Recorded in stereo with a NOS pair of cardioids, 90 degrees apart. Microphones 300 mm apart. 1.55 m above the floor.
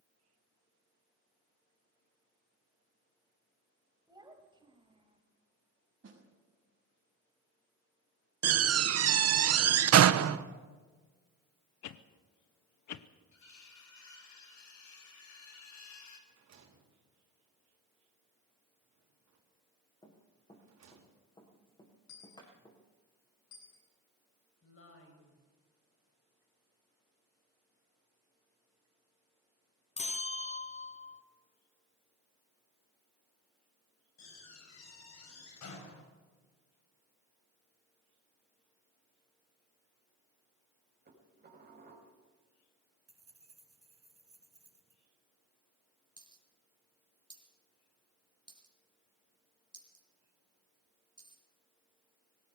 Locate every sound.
4.1 s a child speaking: 15° right, 4.5 m; by 5.2 s 20° right, 4 m
6.0 s a snare drum: 45° right, 6.5 m
8.4 s a door slam: 55° right, 0.9 m
11.8 s a whoosh: 70° left, 1.1 m
13.3 s cutlery clinking: 65° left, 3.5 m
16.3 s a rattle: 60° right, 4 m
20.0 s running footsteps: 15° left, 6.5 m
22.1 s a dropped coin: 65° left, 9 m
24.6 s a woman speaking: 45° left, 8.5 m
30.0 s a bell: 20° left, 1.0 m
34.2 s a door slam: 60° left, 5.5 m
41.1 s dishes clattering: 30° right, 5.5 m
43.1 s keys jangling: 50° right, 6.5 m
46.2 s a dropped coin: 15° right, 5 m